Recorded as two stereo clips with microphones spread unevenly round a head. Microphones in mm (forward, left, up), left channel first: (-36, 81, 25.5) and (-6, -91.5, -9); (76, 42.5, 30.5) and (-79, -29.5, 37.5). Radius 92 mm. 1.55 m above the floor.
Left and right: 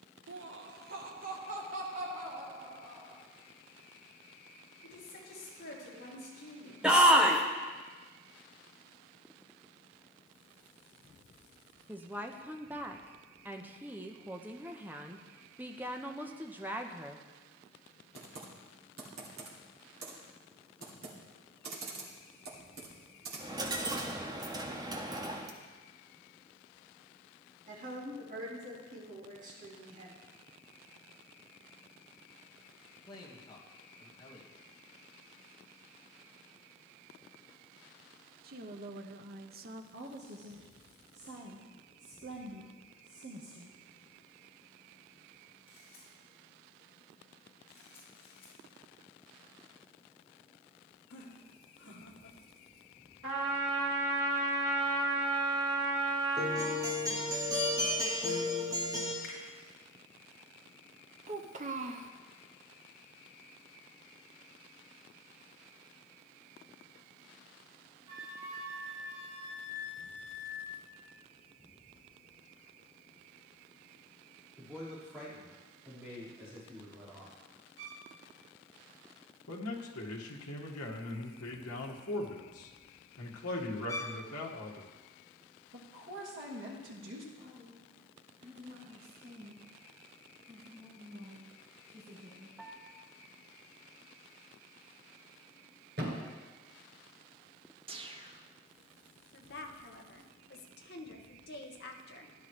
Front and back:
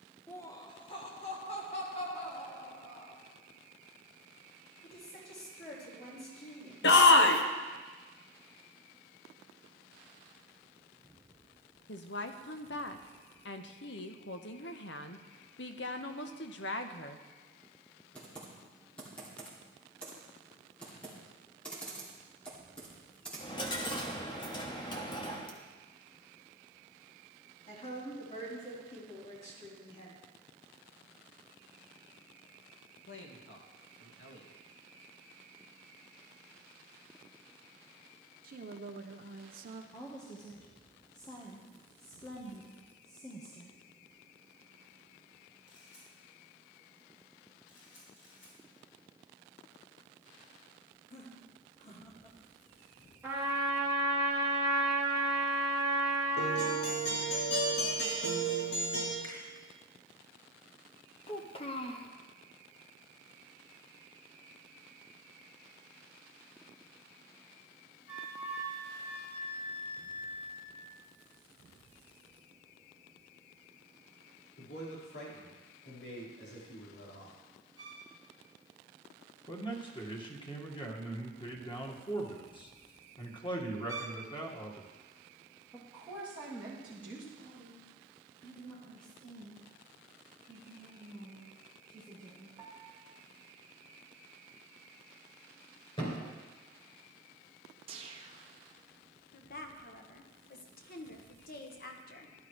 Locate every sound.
0.3 s laughter: 55° right, 0.7 m; by 3.2 s 25° right, 4 m
4.8 s a woman speaking: 60° left, 5 m
6.8 s a shout: 5° left, 1.2 m
11.9 s a woman speaking: 5° left, 0.8 m
18.1 s typing on a keyboard: 60° right, 2.5 m
23.4 s a dropped coin: 15° right, 1.0 m
27.7 s a woman speaking: 30° right, 4 m
33.1 s a man speaking: 30° left, 2 m
38.4 s a woman speaking: 115° right, 1.0 m
39.9 s a woman speaking: 45° right, 1.3 m
45.7 s a camera shutter: 45° left, 6 m
51.1 s laughter: 75° left, 2.5 m
53.2 s a trumpet: 75° right, 3 m
56.4 s a guitar: 5° right, 2 m
59.2 s a finger snap: 90° left, 3.5 m
61.3 s a child speaking: 30° right, 1.0 m
68.1 s a flute: 10° right, 6.5 m
74.6 s a man speaking: 5° left, 4.5 m
77.8 s a violin: 90° right, 1.9 m
79.5 s a man speaking: 90° left, 1.9 m
83.9 s a violin: 145° left, 0.7 m
85.7 s a woman speaking: 70° right, 3 m
87.3 s a woman speaking: 35° right, 6 m
92.6 s a piano: 175° left, 1.1 m
96.0 s a thud: 40° right, 3 m
97.9 s a whoosh: 135° right, 0.9 m
99.3 s a woman speaking: 65° left, 1.4 m